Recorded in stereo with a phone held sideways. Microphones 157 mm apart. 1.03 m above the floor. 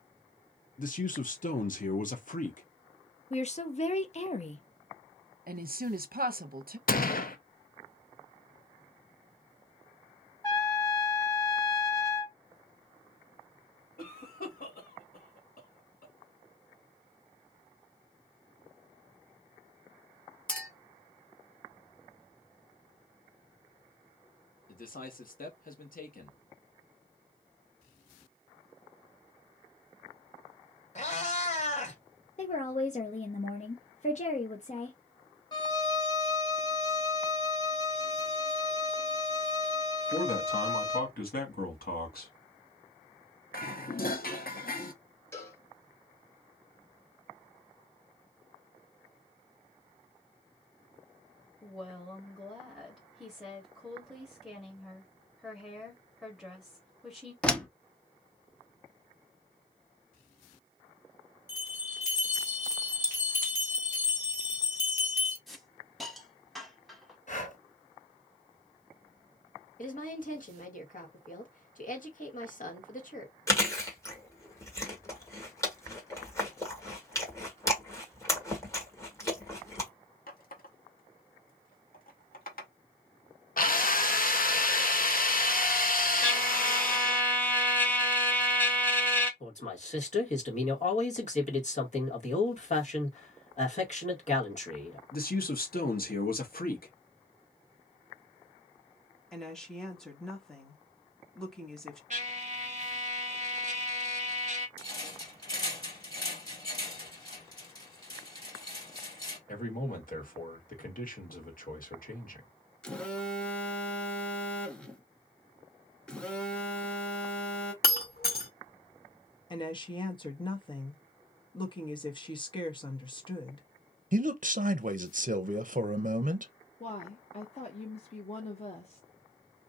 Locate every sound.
0.8 s a man speaking: 55° left (ahead or behind), 0.6 m
3.3 s a woman speaking: 45° left (ahead or behind), 0.6 m
5.5 s a woman speaking: 70° right (ahead or behind), 0.6 m
6.9 s a gunshot: 70° left (ahead or behind), 0.6 m
10.4 s a trumpet: 25° left (ahead or behind), 1.8 m
14.0 s a cough: 65° left (ahead or behind), 1.7 m
20.5 s a clink: 30° left (ahead or behind), 1.5 m
24.7 s a man speaking: 65° left (ahead or behind), 1.4 m
30.9 s a cat meowing: 45° left (ahead or behind), 1.7 m
32.4 s a woman speaking: 50° left (ahead or behind), 0.8 m
35.5 s a violin: 25° left (ahead or behind), 1.4 m
40.1 s a man speaking: 70° left (ahead or behind), 2 m
43.5 s dishes clattering: 70° left (ahead or behind), 0.8 m
45.3 s a cowbell: 15° left (ahead or behind), 1.7 m
51.6 s a woman speaking: centre (ahead or behind), 1.2 m
57.4 s a door slam: 5° left (ahead or behind), 0.8 m
61.5 s a bell: 20° left (ahead or behind), 1.6 m
65.5 s a hiss: centre (ahead or behind), 1.0 m
67.3 s breathing: 50° left (ahead or behind), 1.8 m
69.8 s a woman speaking: 55° left (ahead or behind), 1.5 m
73.5 s chewing: 20° left (ahead or behind), 1.4 m
80.3 s a running tap: 70° left (ahead or behind), 1.4 m
83.6 s a drill: 65° left (ahead or behind), 0.9 m
86.2 s a trumpet: 10° left (ahead or behind), 0.9 m
89.4 s a man speaking: 50° left (ahead or behind), 1.5 m
95.1 s a man speaking: 70° left (ahead or behind), 1.2 m
99.3 s a woman speaking: 5° left (ahead or behind), 1.3 m
102.1 s a trumpet: 50° right (ahead or behind), 0.8 m
104.8 s a rattle: 25° left (ahead or behind), 1.9 m
109.5 s a man speaking: 65° left (ahead or behind), 1.6 m
112.8 s a phone buzzing: 5° left (ahead or behind), 0.8 m
117.8 s breaking glass: 85° left, 1.9 m
119.5 s a woman speaking: 30° left (ahead or behind), 0.9 m
124.1 s a man speaking: 55° right (ahead or behind), 0.6 m
126.8 s a woman speaking: 45° left (ahead or behind), 0.7 m